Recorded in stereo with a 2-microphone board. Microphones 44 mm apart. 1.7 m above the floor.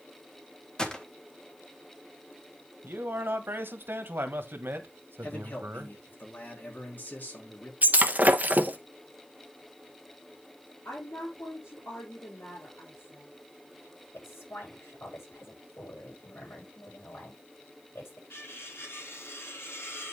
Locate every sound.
0.8 s a gunshot: 20° left (ahead or behind), 1.6 m
2.8 s a man speaking: 55° right (ahead or behind), 1.5 m
5.2 s a man speaking: 45° left (ahead or behind), 3.5 m
7.8 s breaking glass: 40° right (ahead or behind), 1.0 m
10.8 s a woman speaking: 90° left, 4.5 m
14.1 s a woman speaking: 75° left (ahead or behind), 7.5 m
18.3 s cutlery clinking: 70° left (ahead or behind), 3 m